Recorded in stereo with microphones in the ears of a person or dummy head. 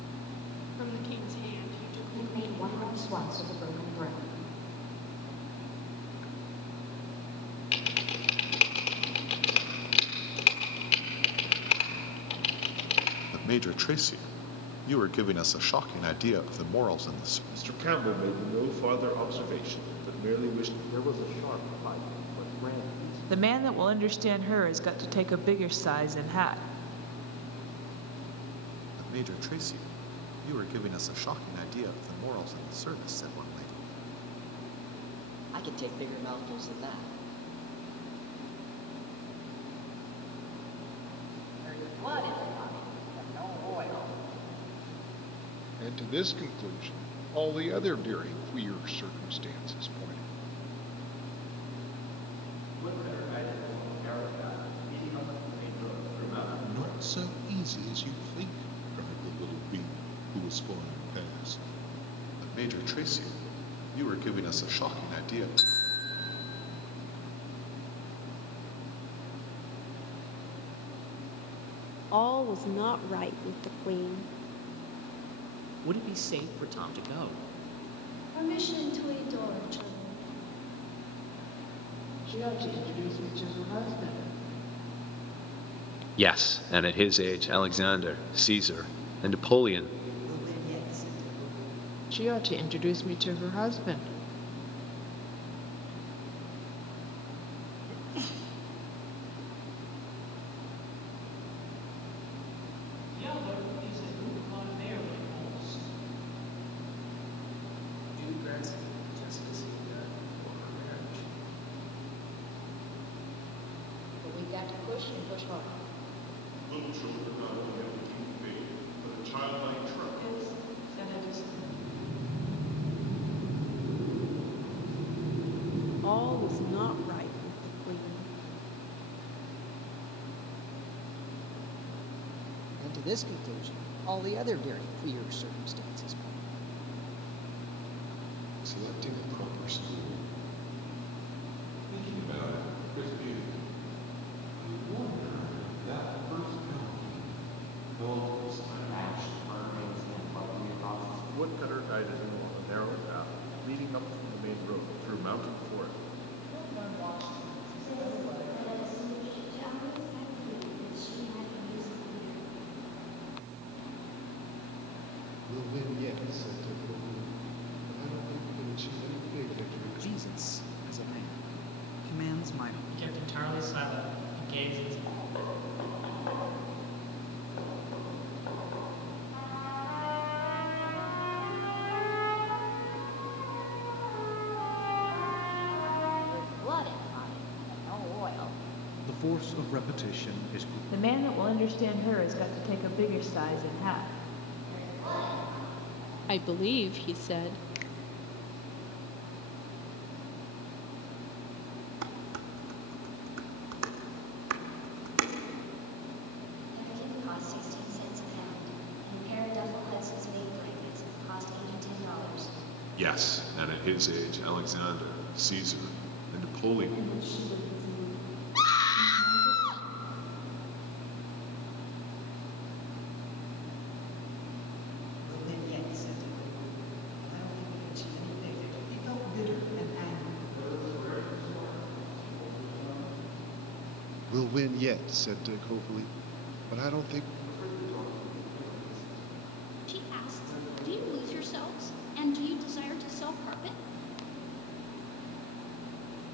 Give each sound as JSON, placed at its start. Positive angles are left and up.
{"t": 0.8, "sound": "a woman speaking", "side_deg": 70, "distance_m": 2.0}
{"t": 2.1, "sound": "a woman speaking", "side_deg": 20, "distance_m": 3.5}
{"t": 7.7, "sound": "typing on a keyboard", "side_deg": 30, "distance_m": 1.0}
{"t": 13.3, "sound": "a man speaking", "side_deg": 90, "distance_m": 0.7}
{"t": 17.5, "sound": "a man speaking", "side_deg": -60, "distance_m": 1.6}
{"t": 20.9, "sound": "a man speaking", "side_deg": 75, "distance_m": 1.7}
{"t": 23.3, "sound": "a woman speaking", "side_deg": -65, "distance_m": 0.7}
{"t": 29.0, "sound": "a man speaking", "side_deg": -65, "distance_m": 0.6}
{"t": 35.5, "sound": "a man speaking", "side_deg": -25, "distance_m": 1.6}
{"t": 41.6, "sound": "a woman speaking", "side_deg": -15, "distance_m": 8.5}
{"t": 45.8, "sound": "a man speaking", "side_deg": -10, "distance_m": 1.0}
{"t": 52.7, "sound": "a man speaking", "side_deg": 80, "distance_m": 9.0}
{"t": 56.6, "sound": "a man speaking", "side_deg": -30, "distance_m": 0.6}
{"t": 62.4, "sound": "a man speaking", "side_deg": 65, "distance_m": 1.9}
{"t": 65.6, "sound": "a bell", "side_deg": 55, "distance_m": 6.0}
{"t": 72.1, "sound": "a woman speaking", "side_deg": 35, "distance_m": 0.6}
{"t": 75.8, "sound": "a man speaking", "side_deg": -65, "distance_m": 0.6}
{"t": 78.3, "sound": "a woman speaking", "side_deg": 65, "distance_m": 4.0}
{"t": 82.2, "sound": "a woman speaking", "side_deg": 5, "distance_m": 4.0}
{"t": 86.2, "sound": "a man speaking", "side_deg": 0, "distance_m": 0.5}
{"t": 90.2, "sound": "a man speaking", "side_deg": -45, "distance_m": 3.0}
{"t": 92.1, "sound": "a woman speaking", "side_deg": 0, "distance_m": 0.7}
{"t": 97.9, "sound": "a sneeze", "side_deg": -5, "distance_m": 1.8}
{"t": 103.1, "sound": "a woman speaking", "side_deg": 5, "distance_m": 8.5}
{"t": 108.2, "sound": "a man speaking", "side_deg": 70, "distance_m": 3.5}
{"t": 114.2, "sound": "a woman speaking", "side_deg": -25, "distance_m": 4.0}
{"t": 116.7, "sound": "a man speaking", "side_deg": -50, "distance_m": 5.5}
{"t": 120.2, "sound": "a woman speaking", "side_deg": 55, "distance_m": 7.5}
{"t": 121.5, "sound": "breathing", "side_deg": -40, "distance_m": 3.0}
{"t": 126.0, "sound": "a woman speaking", "side_deg": 50, "distance_m": 1.2}
{"t": 132.8, "sound": "a man speaking", "side_deg": -15, "distance_m": 0.5}
{"t": 138.7, "sound": "a man speaking", "side_deg": -55, "distance_m": 4.0}
{"t": 141.9, "sound": "a man speaking", "side_deg": -20, "distance_m": 3.5}
{"t": 148.7, "sound": "a man speaking", "side_deg": 25, "distance_m": 9.0}
{"t": 151.3, "sound": "a man speaking", "side_deg": -60, "distance_m": 1.8}
{"t": 156.5, "sound": "a woman speaking", "side_deg": -20, "distance_m": 5.5}
{"t": 157.8, "sound": "a woman speaking", "side_deg": 65, "distance_m": 7.5}
{"t": 159.5, "sound": "a woman speaking", "side_deg": 15, "distance_m": 9.5}
{"t": 165.5, "sound": "a man speaking", "side_deg": -35, "distance_m": 3.0}
{"t": 170.0, "sound": "a man speaking", "side_deg": 60, "distance_m": 1.0}
{"t": 172.9, "sound": "a man speaking", "side_deg": -80, "distance_m": 4.0}
{"t": 175.1, "sound": "knocking", "side_deg": 60, "distance_m": 6.5}
{"t": 179.3, "sound": "a trumpet", "side_deg": 30, "distance_m": 8.0}
{"t": 186.3, "sound": "a woman speaking", "side_deg": 25, "distance_m": 1.9}
{"t": 189.1, "sound": "a man speaking", "side_deg": 50, "distance_m": 1.0}
{"t": 190.9, "sound": "a woman speaking", "side_deg": 85, "distance_m": 1.1}
{"t": 194.6, "sound": "a woman speaking", "side_deg": -20, "distance_m": 8.0}
{"t": 196.3, "sound": "a woman speaking", "side_deg": 30, "distance_m": 0.6}
{"t": 197.8, "sound": "a finger snap", "side_deg": 45, "distance_m": 0.7}
{"t": 202.0, "sound": "dishes clattering", "side_deg": -60, "distance_m": 1.2}
{"t": 206.7, "sound": "a woman speaking", "side_deg": -80, "distance_m": 7.0}
{"t": 213.0, "sound": "a man speaking", "side_deg": -60, "distance_m": 1.4}
{"t": 217.0, "sound": "a woman speaking", "side_deg": 75, "distance_m": 2.5}
{"t": 218.6, "sound": "a scream", "side_deg": 15, "distance_m": 1.1}
{"t": 225.2, "sound": "a man speaking", "side_deg": 85, "distance_m": 6.0}
{"t": 228.9, "sound": "a woman speaking", "side_deg": 65, "distance_m": 7.0}
{"t": 230.4, "sound": "a man speaking", "side_deg": 45, "distance_m": 9.0}
{"t": 234.3, "sound": "a man speaking", "side_deg": -60, "distance_m": 0.6}
{"t": 237.3, "sound": "a man speaking", "side_deg": 85, "distance_m": 9.5}
{"t": 239.9, "sound": "a woman speaking", "side_deg": 40, "distance_m": 3.0}